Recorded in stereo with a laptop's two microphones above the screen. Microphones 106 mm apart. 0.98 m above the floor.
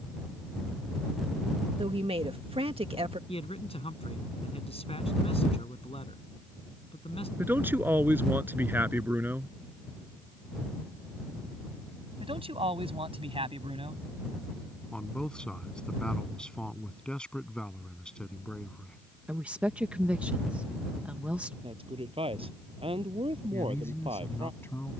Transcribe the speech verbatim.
Though he made a frantic effort. He had written to Humphrey and had dispatched the messenger with the letter. But the messenger... But don't you always want to be happy, Bruno? But don't you always want to be happy, Bruno? On both sides, the battle was fought with desperate valor and a steady bravery. I respect your convictions. I'm well... That's good advice, and worth more than five. Nocturnal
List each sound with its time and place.
1.8 s a woman speaking: 60° right (ahead or behind)
3.3 s a man speaking: 65° left (ahead or behind)
7.4 s a man speaking: 20° right (ahead or behind)
12.2 s a man speaking: 60° right (ahead or behind)
14.9 s a man speaking: 10° left (ahead or behind)
19.3 s a woman speaking: 10° right (ahead or behind)
21.6 s a woman speaking: 60° right (ahead or behind)
23.5 s a man speaking: 25° left (ahead or behind)